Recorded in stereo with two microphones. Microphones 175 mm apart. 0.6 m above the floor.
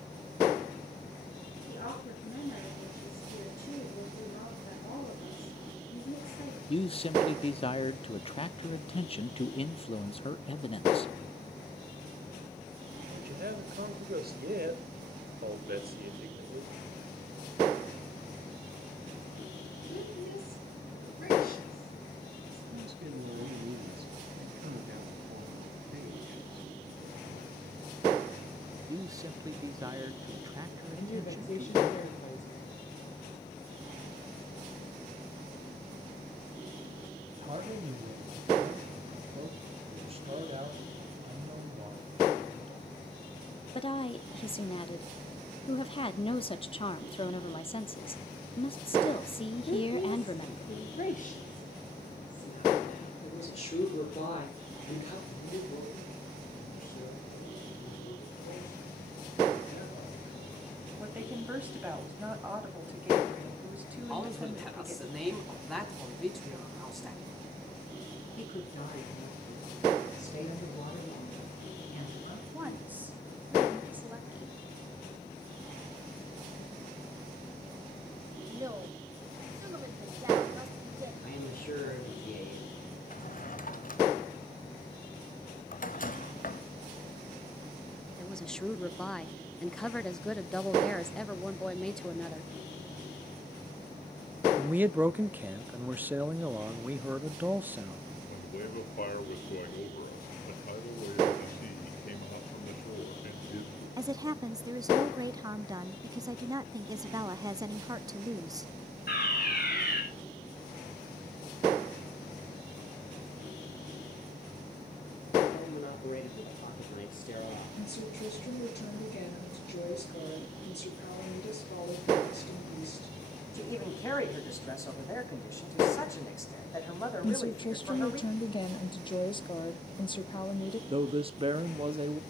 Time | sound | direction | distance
1.7 | a woman speaking | 55° left (ahead or behind) | 8.5 m
6.7 | a man speaking | 35° left (ahead or behind) | 0.7 m
13.1 | a man speaking | 65° right (ahead or behind) | 2.5 m
19.9 | a woman speaking | 60° left (ahead or behind) | 6 m
22.7 | a man speaking | 70° right (ahead or behind) | 5 m
28.9 | a man speaking | 20° right (ahead or behind) | 0.6 m
30.9 | a woman speaking | 45° left (ahead or behind) | 2 m
37.4 | a man speaking | 35° right (ahead or behind) | 3.5 m
43.8 | a woman speaking | 30° left (ahead or behind) | 1.2 m
49.7 | a woman speaking | 45° left (ahead or behind) | 1.4 m
53.2 | a woman speaking | 40° left (ahead or behind) | 9 m
55.3 | a man speaking | 55° left (ahead or behind) | 8 m
61.0 | a woman speaking | 10° right (ahead or behind) | 4 m
64.1 | a man speaking | centre (ahead or behind) | 5.5 m
68.4 | a woman speaking | 45° left (ahead or behind) | 7.5 m
72.5 | a woman speaking | 10° right (ahead or behind) | 4.5 m
78.5 | a woman speaking | 20° right (ahead or behind) | 2.5 m
81.2 | a man speaking | 55° left (ahead or behind) | 7.5 m
83.1 | a drawer | 50° left (ahead or behind) | 1.1 m
88.2 | a woman speaking | 5° left (ahead or behind) | 0.6 m
94.6 | a man speaking | 10° right (ahead or behind) | 0.5 m
98.3 | a man speaking | 60° left (ahead or behind) | 2 m
104.0 | a woman speaking | 20° right (ahead or behind) | 0.6 m
109.1 | a fire alarm | 65° left (ahead or behind) | 6 m
115.5 | a man speaking | 50° left (ahead or behind) | 1.8 m
117.8 | a woman speaking | 75° left (ahead or behind) | 7.5 m
123.5 | a man speaking | 15° left (ahead or behind) | 4.5 m
127.2 | a woman speaking | 25° left (ahead or behind) | 1.0 m
130.9 | a man speaking | 35° right (ahead or behind) | 0.7 m